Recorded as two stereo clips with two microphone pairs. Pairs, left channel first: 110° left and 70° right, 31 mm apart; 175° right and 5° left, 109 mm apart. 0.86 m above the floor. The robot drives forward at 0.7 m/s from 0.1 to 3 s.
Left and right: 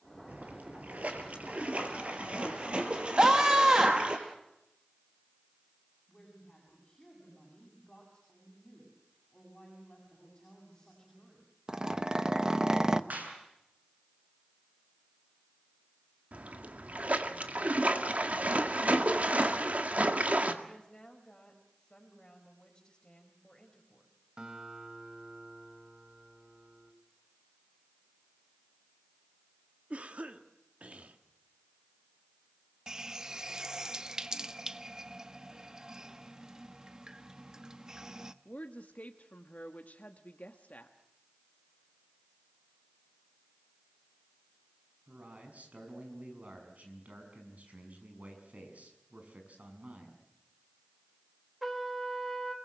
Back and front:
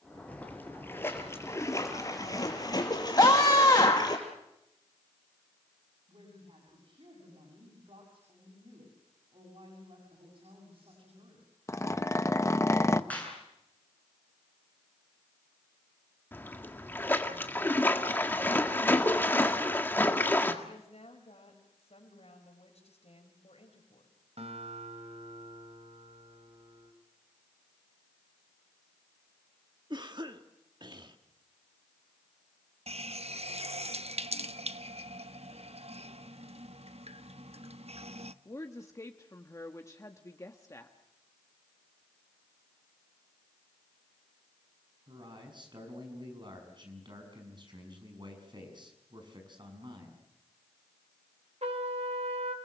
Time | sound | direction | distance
0.3 | a splash | 95° right | 3.5 m
3.2 | a scream | 125° right | 1.7 m
6.1 | a woman speaking | 40° left | 8 m
11.7 | a zipper | 125° right | 1.0 m
13.1 | a clap | 95° right | 7.5 m
16.3 | a splash | 105° right | 1.8 m
20.6 | a woman speaking | 170° left | 5.5 m
24.4 | a guitar | 15° right | 3 m
29.9 | a cough | 35° right | 1.8 m
32.9 | a running tap | 5° right | 0.8 m
38.5 | a woman speaking | 125° left | 1.4 m
45.1 | a man speaking | 40° right | 6.5 m
51.6 | a trumpet | 15° left | 3.5 m